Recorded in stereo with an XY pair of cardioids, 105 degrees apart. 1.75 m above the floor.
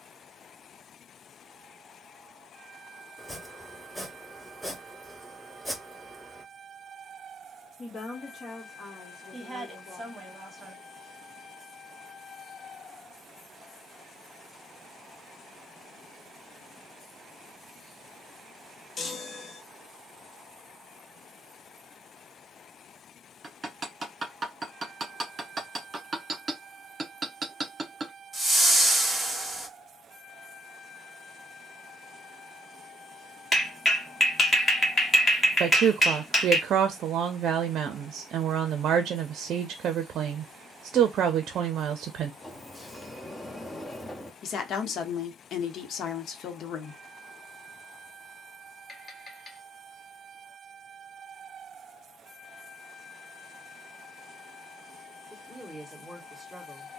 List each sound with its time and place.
3.2 s chopping: straight ahead, 2.0 m
7.8 s a woman speaking: 35° left, 1.1 m
9.3 s a woman speaking: 15° right, 2.0 m
19.0 s a chime: 40° left, 0.8 m
23.4 s hammering: 35° right, 1.3 m
28.3 s a whoosh: 15° right, 2.0 m
33.5 s a clap: 10° left, 1.5 m
35.6 s a woman speaking: 65° right, 0.5 m
42.4 s a sliding door: 10° left, 0.7 m
44.4 s a woman speaking: 60° left, 0.9 m
48.9 s tapping: 30° left, 1.3 m
55.3 s a woman speaking: 5° left, 1.7 m